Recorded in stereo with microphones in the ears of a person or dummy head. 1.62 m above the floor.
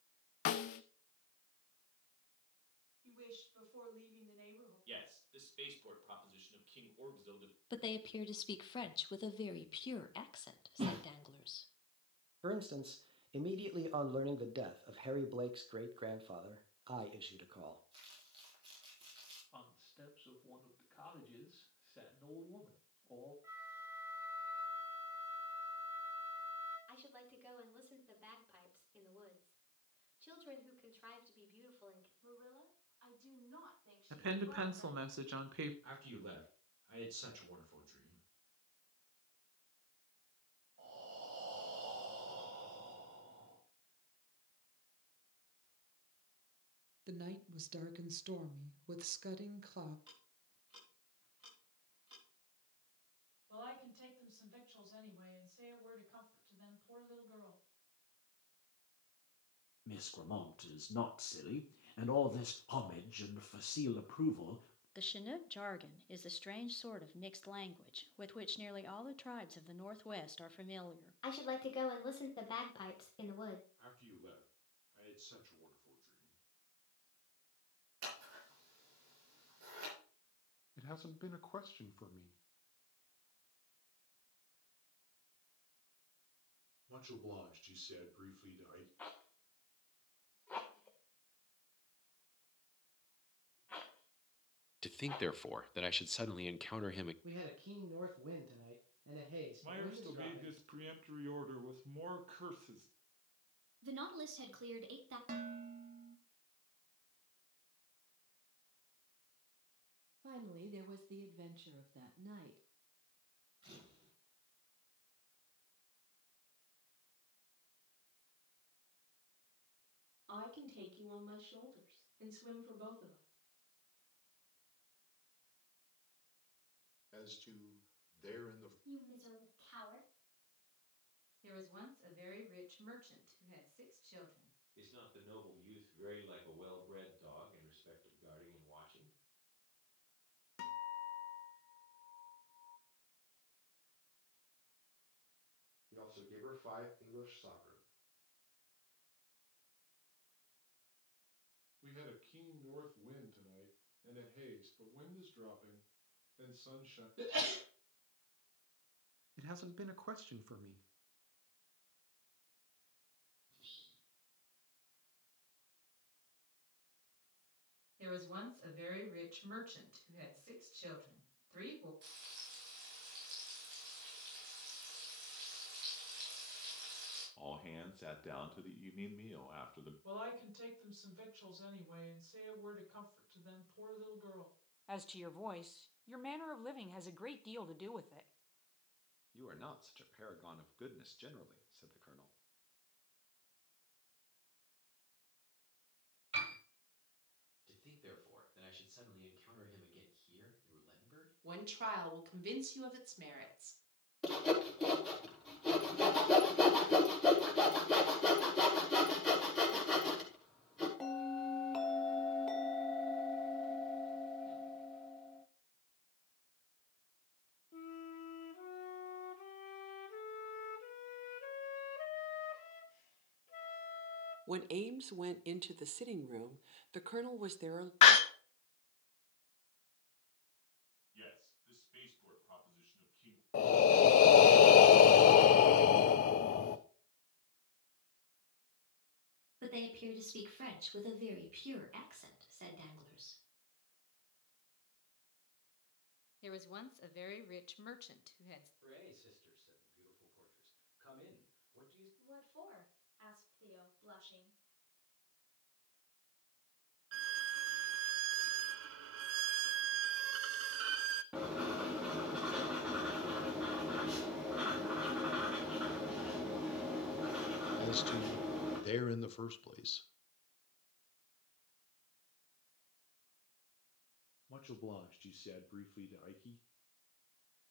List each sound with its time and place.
0.5 s a snare drum: 35° left (ahead or behind), 0.5 m
3.0 s a woman speaking: 85° right, 6.5 m
4.9 s a man speaking: 40° right (ahead or behind), 5 m
7.7 s a woman speaking: 25° left (ahead or behind), 1.3 m
10.8 s a whoosh: 35° right (ahead or behind), 1.2 m
12.4 s a man speaking: 30° right (ahead or behind), 1.1 m
17.9 s crumpling: 30° right (ahead or behind), 3.5 m
19.5 s a man speaking: centre (ahead or behind), 3 m
23.4 s a flute: 15° right (ahead or behind), 1.8 m
26.9 s a woman speaking: 10° right (ahead or behind), 5 m
32.2 s a woman speaking: 85° right, 8.5 m
34.1 s a woman speaking: 65° right (ahead or behind), 1.3 m
35.8 s a man speaking: 80° right, 4.5 m
40.8 s breathing: 55° right (ahead or behind), 2 m
47.1 s a woman speaking: 50° right (ahead or behind), 1.4 m
50.1 s ticking: 30° right (ahead or behind), 5 m
53.5 s a woman speaking: 60° right (ahead or behind), 8 m
59.9 s a man speaking: 55° left (ahead or behind), 1.0 m
65.0 s a woman speaking: 10° left (ahead or behind), 1.2 m
71.2 s a woman speaking: 25° left (ahead or behind), 2 m
73.8 s a man speaking: 85° right, 7 m
78.0 s scissors: 75° right (ahead or behind), 6.5 m
80.8 s a man speaking: 20° left (ahead or behind), 1.1 m
86.9 s a man speaking: 85° right, 8 m
89.0 s a zipper: 5° left (ahead or behind), 0.9 m
94.8 s a man speaking: 5° left (ahead or behind), 0.7 m
97.2 s a man speaking: 80° right, 1.8 m
99.6 s a man speaking: 35° right (ahead or behind), 1.6 m
103.8 s a woman speaking: 75° right (ahead or behind), 2.5 m
105.3 s dishes clattering: 45° right (ahead or behind), 2 m
110.2 s a woman speaking: 55° right (ahead or behind), 1.0 m
113.6 s a camera shutter: 30° right (ahead or behind), 7.5 m
120.3 s a woman speaking: 65° right (ahead or behind), 5.5 m
127.1 s a man speaking: 5° left (ahead or behind), 4 m
128.8 s a woman speaking: 85° right, 5 m
131.4 s a woman speaking: 50° right (ahead or behind), 3.5 m
134.8 s a man speaking: 70° right (ahead or behind), 3.5 m
140.6 s a guitar: 55° left (ahead or behind), 1.2 m
145.9 s a man speaking: 50° right (ahead or behind), 4 m
151.8 s a man speaking: 40° right (ahead or behind), 3 m
157.2 s a sneeze: 70° right (ahead or behind), 5 m
159.4 s a man speaking: 70° right (ahead or behind), 1.1 m
163.5 s whispering: 25° right (ahead or behind), 4 m
168.0 s a woman speaking: 50° right (ahead or behind), 6.5 m
172.0 s frying: 55° right (ahead or behind), 2.5 m
177.4 s a man speaking: 5° left (ahead or behind), 1.5 m
180.0 s a woman speaking: 80° right, 8.5 m
184.9 s a woman speaking: centre (ahead or behind), 0.7 m
189.3 s a man speaking: centre (ahead or behind), 1.6 m
196.3 s a piano: 35° right (ahead or behind), 8 m
197.7 s a man speaking: 25° right (ahead or behind), 4 m
201.4 s a woman speaking: 55° right (ahead or behind), 4 m
204.2 s sawing: centre (ahead or behind), 4.5 m
211.0 s a bell: 5° left (ahead or behind), 1.7 m
217.7 s a flute: 40° left (ahead or behind), 1.0 m
224.5 s a woman speaking: 40° right (ahead or behind), 0.7 m
228.0 s a door slam: 35° left (ahead or behind), 1.7 m
231.1 s a man speaking: 90° right, 9 m
233.5 s breathing: 40° left (ahead or behind), 0.7 m
239.6 s a woman speaking: 50° right (ahead or behind), 4 m
246.4 s a woman speaking: 65° left (ahead or behind), 1.5 m
248.8 s a man speaking: 75° right (ahead or behind), 7 m
252.2 s a woman speaking: 75° right (ahead or behind), 6 m
257.1 s a violin: 65° right (ahead or behind), 0.6 m
261.3 s writing: 5° right (ahead or behind), 1.8 m
267.8 s a man speaking: 35° left (ahead or behind), 1.1 m
274.5 s a man speaking: 35° left (ahead or behind), 0.9 m